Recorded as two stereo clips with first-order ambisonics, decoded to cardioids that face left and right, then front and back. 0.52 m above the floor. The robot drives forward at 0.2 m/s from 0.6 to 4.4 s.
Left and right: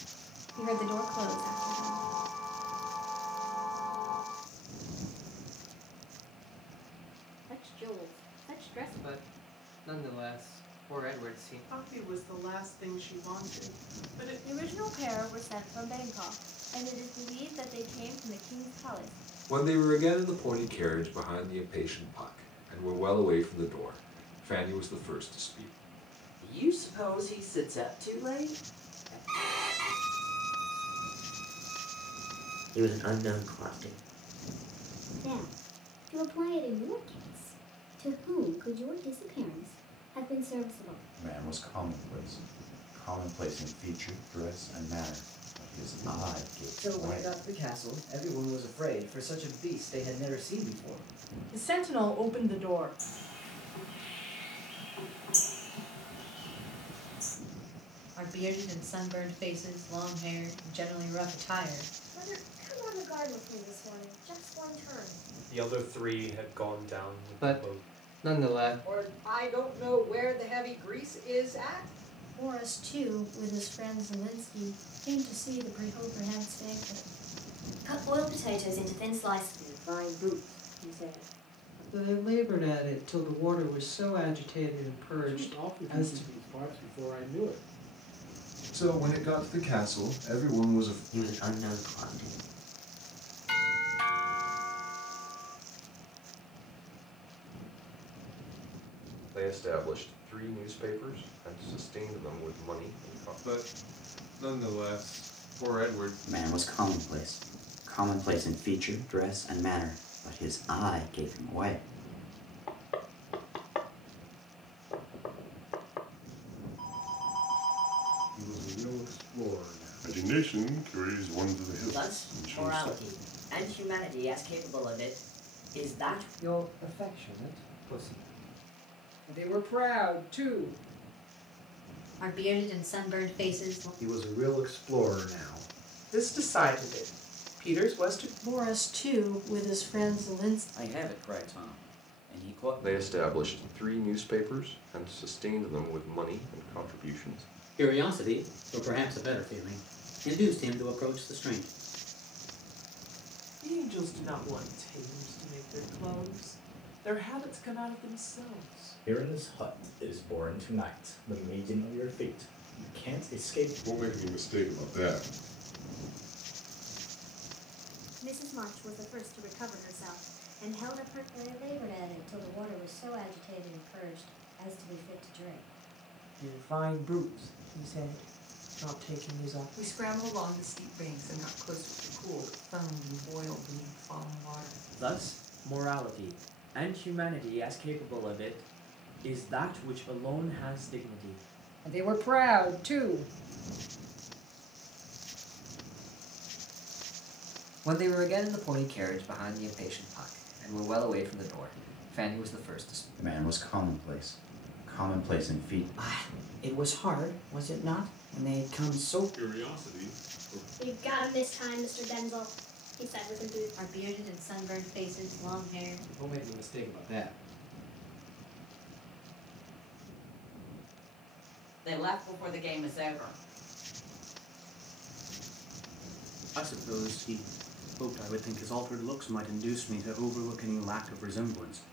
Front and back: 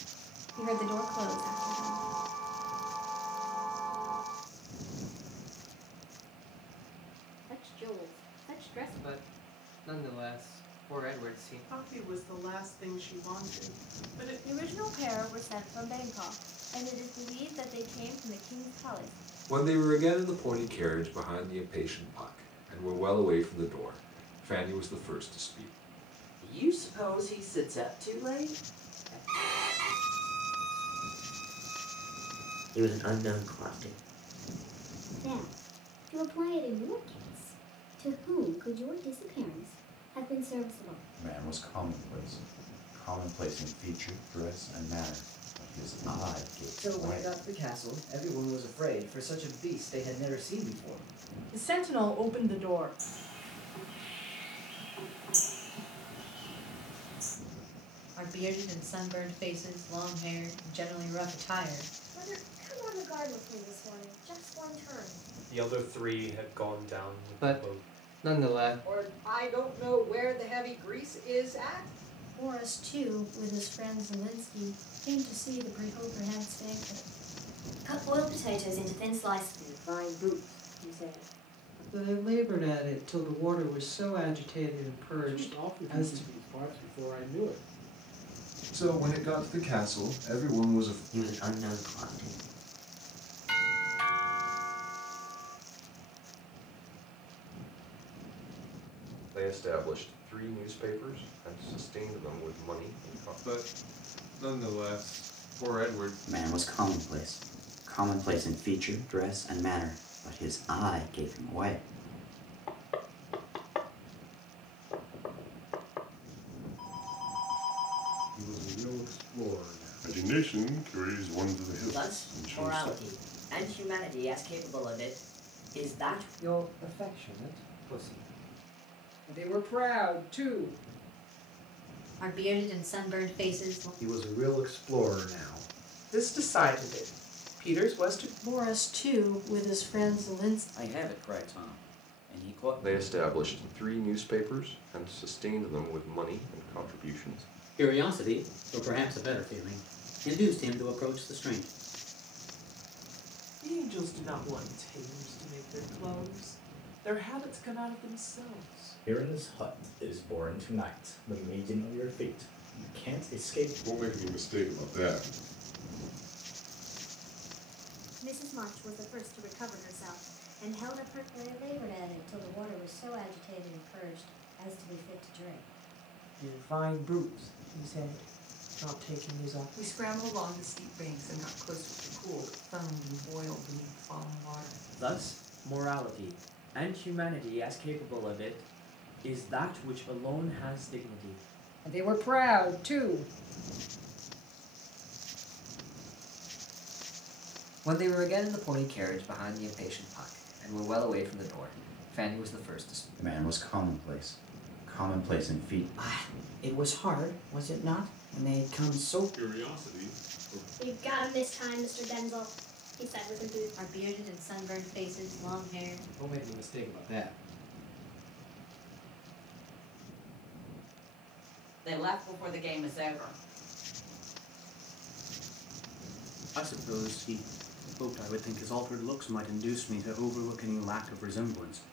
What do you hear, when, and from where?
0.6 s a woman speaking: 85° left, 1.0 m; by 2.1 s 110° left, 1.0 m
7.5 s a woman speaking: 170° left, 0.8 m
9.0 s a man speaking: 130° left, 1.3 m
11.7 s a woman speaking: 130° left, 3 m
14.4 s a woman speaking: 5° left, 0.7 m
19.5 s a man speaking: 120° left, 1.4 m
26.4 s a woman speaking: 110° left, 2 m
29.3 s a violin: 175° right, 0.8 m
32.8 s a man speaking: 135° right, 1.6 m
35.2 s a woman speaking: 160° left, 1.0 m
41.2 s a man speaking: 35° left, 1.1 m
46.8 s a man speaking: 175° right, 1.7 m
51.5 s a woman speaking: 165° left, 1.4 m
53.0 s a bird: 135° left, 3.5 m
58.2 s a woman speaking: 160° right, 1.5 m
62.1 s a woman speaking: 120° left, 2.5 m
65.5 s a man speaking: 175° right, 1.5 m
67.4 s a man speaking: straight behind, 0.8 m
68.8 s a woman speaking: 165° left, 1.9 m
72.3 s a woman speaking: 150° right, 0.9 m
77.8 s a woman speaking: 125° left, 2 m
79.6 s a woman speaking: 60° left, 0.7 m
81.9 s a woman speaking: 120° left, 1.7 m
85.3 s a man speaking: 175° left, 0.9 m
88.7 s a man speaking: 135° left, 2 m
91.1 s a man speaking: 120° left, 3 m
93.5 s a doorbell: 145° left, 3 m
99.3 s a man speaking: 175° left, 1.6 m
103.4 s a man speaking: 110° left, 3 m
106.3 s a man speaking: 130° left, 1.0 m
112.7 s knocking: 60° left, 0.8 m
116.8 s a phone ringing: 125° left, 1.6 m
118.4 s a man speaking: 60° left, 1.1 m
120.0 s a man speaking: 105° right, 0.7 m
121.9 s a man speaking: 105° left, 3 m
126.4 s a man speaking: 140° left, 2.5 m
129.3 s a woman speaking: 110° left, 3 m
132.2 s a woman speaking: 135° left, 1.7 m
134.0 s a man speaking: 150° left, 1.2 m
136.1 s a woman speaking: 25° left, 0.9 m
138.4 s a woman speaking: 5° left, 0.9 m
140.8 s a man speaking: 20° left, 0.6 m
142.8 s a man speaking: 175° left, 0.6 m
147.8 s a man speaking: 50° left, 0.8 m
153.6 s a woman speaking: 140° left, 2.5 m
159.1 s a man speaking: 110° left, 1.5 m
163.8 s a man speaking: 135° left, 2.5 m
168.2 s a woman speaking: 110° left, 1.3 m
171.3 s a woman speaking: 160° right, 1.6 m
176.4 s a woman speaking: 145° right, 1.0 m
179.8 s a woman speaking: 155° left, 1.2 m
185.0 s a man speaking: 105° right, 1.0 m
191.8 s a woman speaking: 90° right, 0.6 m
197.8 s a man speaking: 110° right, 0.8 m
203.2 s a man speaking: 140° left, 1.7 m
206.0 s a man speaking: 155° left, 1.4 m
209.4 s a man speaking: straight behind, 1.1 m
210.8 s a woman speaking: 150° left, 2 m
213.8 s a woman speaking: 150° left, 3.5 m
216.2 s a man speaking: 145° right, 1.6 m
221.8 s a woman speaking: 130° left, 2.5 m
226.6 s a man speaking: straight ahead, 0.8 m